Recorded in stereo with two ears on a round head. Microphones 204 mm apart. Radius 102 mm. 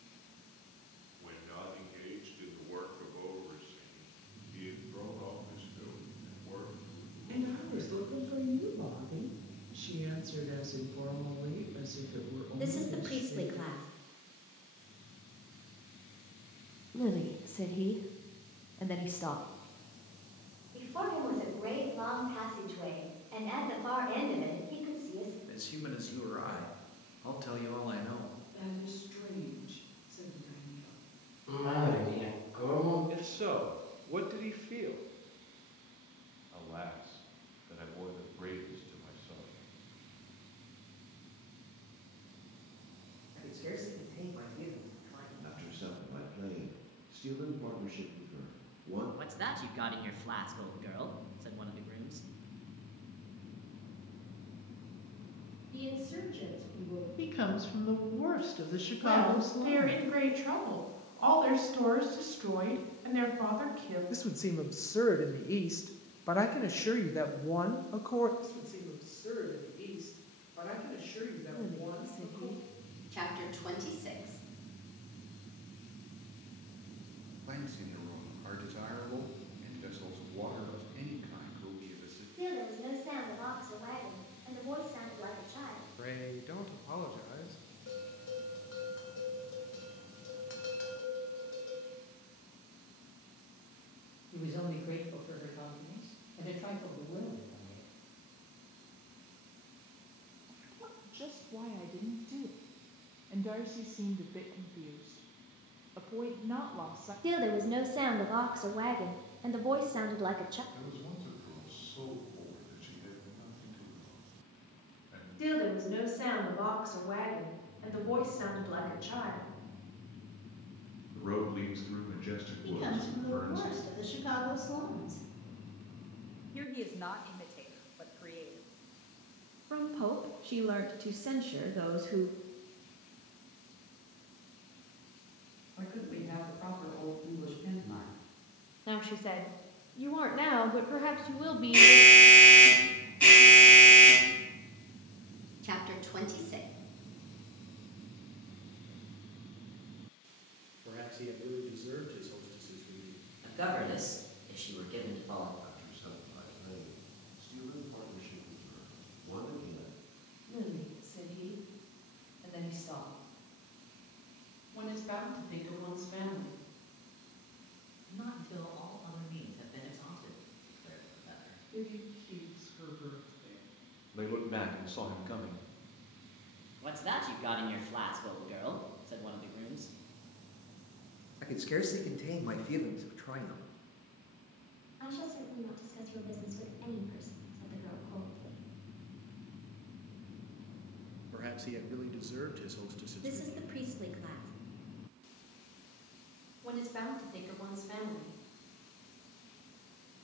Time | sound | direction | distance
1.2 | a man speaking | 60° right (ahead or behind) | 2 m
7.3 | a woman speaking | 55° right (ahead or behind) | 1.1 m
12.6 | a woman speaking | 5° left (ahead or behind) | 1.3 m
16.9 | a woman speaking | 10° left (ahead or behind) | 0.6 m
20.7 | a woman speaking | 10° right (ahead or behind) | 3.5 m
25.5 | a man speaking | 60° left (ahead or behind) | 1.3 m
28.5 | a woman speaking | 80° left | 3 m
31.5 | a cough | 65° left (ahead or behind) | 3 m
33.1 | a man speaking | 35° right (ahead or behind) | 0.8 m
36.5 | a man speaking | 10° right (ahead or behind) | 1.3 m
43.4 | a man speaking | 40° right (ahead or behind) | 2 m
45.4 | a man speaking | 40° right (ahead or behind) | 0.9 m
49.2 | a man speaking | 50° right (ahead or behind) | 0.7 m
55.7 | a woman speaking | 15° left (ahead or behind) | 1.8 m
57.2 | a woman speaking | 50° left (ahead or behind) | 0.7 m
59.0 | a woman speaking | 60° right (ahead or behind) | 1.3 m
64.1 | a woman speaking | 15° left (ahead or behind) | 0.6 m
68.4 | a woman speaking | 35° left (ahead or behind) | 2 m
71.5 | a woman speaking | 10° left (ahead or behind) | 0.7 m
73.1 | a woman speaking | centre (ahead or behind) | 3 m
77.5 | a man speaking | 30° right (ahead or behind) | 1.1 m
82.4 | a woman speaking | 15° right (ahead or behind) | 3 m
86.0 | a man speaking | 40° left (ahead or behind) | 0.6 m
87.9 | a bell | 55° left (ahead or behind) | 1.3 m
94.3 | a man speaking | 20° left (ahead or behind) | 1.4 m
100.5 | a woman speaking | 10° right (ahead or behind) | 0.5 m
107.2 | a woman speaking | 20° right (ahead or behind) | 0.5 m
110.7 | a man speaking | 30° left (ahead or behind) | 2.5 m
115.4 | a woman speaking | 75° left (ahead or behind) | 2.5 m
121.2 | a man speaking | 50° left (ahead or behind) | 1.3 m
122.6 | a woman speaking | 25° left (ahead or behind) | 2 m
126.5 | a woman speaking | 10° left (ahead or behind) | 0.7 m
129.7 | a woman speaking | 65° right (ahead or behind) | 0.5 m
135.8 | a man speaking | 35° left (ahead or behind) | 3 m
138.9 | a woman speaking | 20° left (ahead or behind) | 0.8 m
141.7 | an alarm | 5° left (ahead or behind) | 2 m
145.6 | a woman speaking | 40° right (ahead or behind) | 1.1 m
150.8 | a man speaking | 40° right (ahead or behind) | 0.9 m
153.4 | a man speaking | 35° right (ahead or behind) | 2.5 m
155.6 | a man speaking | 65° right (ahead or behind) | 2 m
160.5 | a woman speaking | 25° left (ahead or behind) | 2 m
164.7 | a woman speaking | 35° left (ahead or behind) | 3 m
168.1 | a man speaking | 30° left (ahead or behind) | 1.9 m
171.7 | a woman speaking | centre (ahead or behind) | 2 m
174.1 | a man speaking | 20° left (ahead or behind) | 1.1 m
176.8 | a man speaking | 30° right (ahead or behind) | 0.9 m
181.4 | a man speaking | 50° left (ahead or behind) | 0.9 m
185.0 | a woman speaking | 25° left (ahead or behind) | 2.5 m
191.3 | a man speaking | 45° right (ahead or behind) | 0.7 m
193.2 | a woman speaking | 40° right (ahead or behind) | 0.9 m
196.6 | a woman speaking | centre (ahead or behind) | 2.5 m